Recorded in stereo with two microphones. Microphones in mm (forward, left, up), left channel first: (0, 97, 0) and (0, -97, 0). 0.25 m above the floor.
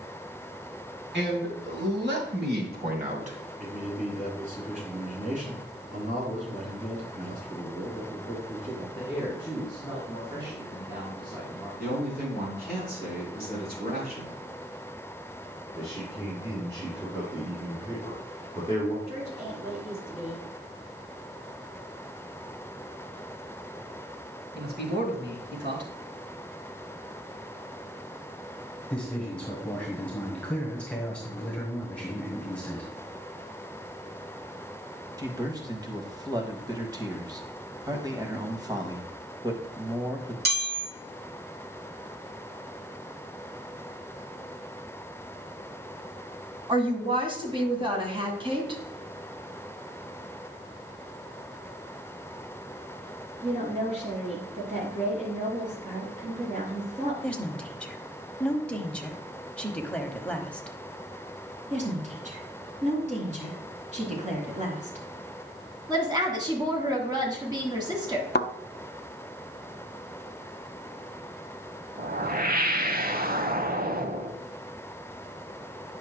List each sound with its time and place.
1.1 s a man speaking: 70° right (ahead or behind), 4.5 m; by 3.4 s 35° right (ahead or behind), 1.9 m
3.6 s a man speaking: 40° right (ahead or behind), 5 m
8.9 s a man speaking: 25° right (ahead or behind), 3 m
11.8 s a man speaking: 50° right (ahead or behind), 5 m
15.7 s a man speaking: 30° right (ahead or behind), 4.5 m
19.1 s a woman speaking: 40° right (ahead or behind), 5 m
24.6 s a man speaking: 60° right (ahead or behind), 3 m
28.9 s a man speaking: 5° left (ahead or behind), 1.9 m
35.2 s a man speaking: 20° right (ahead or behind), 1.2 m
40.5 s a chime: 55° right (ahead or behind), 2.5 m
46.7 s a woman speaking: 25° right (ahead or behind), 1.8 m
53.4 s a woman speaking: 40° right (ahead or behind), 4 m
57.2 s a woman speaking: 5° left (ahead or behind), 1.0 m
61.7 s a woman speaking: 35° right (ahead or behind), 3 m
65.9 s a woman speaking: 20° right (ahead or behind), 2.0 m
68.3 s a thud: 55° left (ahead or behind), 0.6 m
72.0 s a whoosh: 50° right (ahead or behind), 0.6 m